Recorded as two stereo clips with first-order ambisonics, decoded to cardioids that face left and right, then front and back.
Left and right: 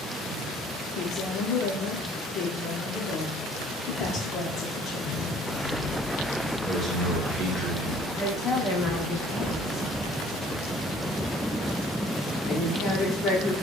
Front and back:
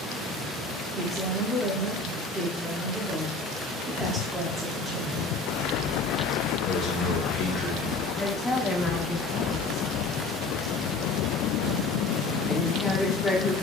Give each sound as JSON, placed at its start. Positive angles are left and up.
{"t": 0.9, "sound": "a woman speaking", "azimuth_deg": 110, "distance_m": 0.8}
{"t": 6.7, "sound": "a man speaking", "azimuth_deg": -20, "distance_m": 1.3}
{"t": 8.1, "sound": "a woman speaking", "azimuth_deg": 50, "distance_m": 0.8}
{"t": 12.5, "sound": "a woman speaking", "azimuth_deg": 60, "distance_m": 1.0}